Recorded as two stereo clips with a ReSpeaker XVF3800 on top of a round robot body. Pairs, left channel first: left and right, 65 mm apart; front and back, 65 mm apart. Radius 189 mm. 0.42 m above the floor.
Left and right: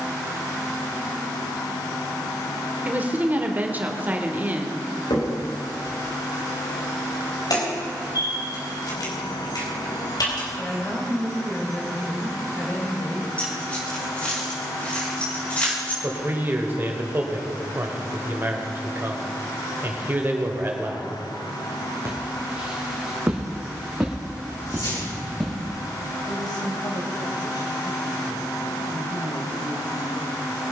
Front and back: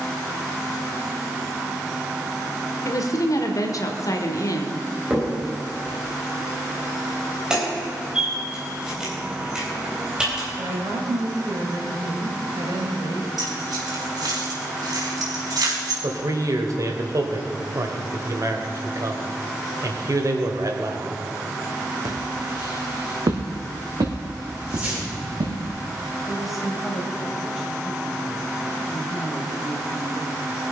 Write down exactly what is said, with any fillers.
He was sitting on a bench outside an inn. For three years they had been hoping for the French that the Americans would come, and here they were at last.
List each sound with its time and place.
2.9 s a woman speaking: 25° right, 2 m
5.1 s a crack: 100° left, 4 m
10.6 s a woman speaking: 160° left, 3.5 m
13.4 s keys jangling: 160° left, 4 m
16.0 s a man speaking: 145° right, 2.5 m
22.1 s footsteps: 150° right, 2 m; by 25.6 s straight behind, 4 m
24.6 s a whoosh: 105° left, 6.5 m
26.3 s a woman speaking: 90° left, 4 m